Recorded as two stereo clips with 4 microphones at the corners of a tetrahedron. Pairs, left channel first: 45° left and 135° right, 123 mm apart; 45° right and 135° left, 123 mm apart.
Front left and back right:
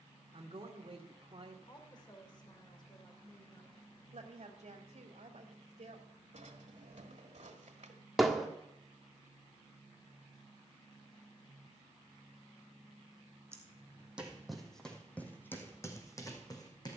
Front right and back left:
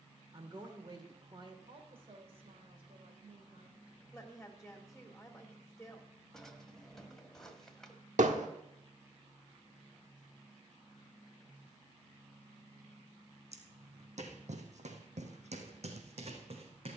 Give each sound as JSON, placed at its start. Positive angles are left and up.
{"t": 0.3, "sound": "a man speaking", "azimuth_deg": -175, "distance_m": 2.0}
{"t": 1.7, "sound": "a woman speaking", "azimuth_deg": 100, "distance_m": 3.0}
{"t": 4.1, "sound": "a woman speaking", "azimuth_deg": -125, "distance_m": 2.0}
{"t": 6.3, "sound": "a drawer", "azimuth_deg": -130, "distance_m": 1.5}
{"t": 8.2, "sound": "hammering", "azimuth_deg": 135, "distance_m": 1.4}
{"t": 13.5, "sound": "footsteps", "azimuth_deg": 155, "distance_m": 2.5}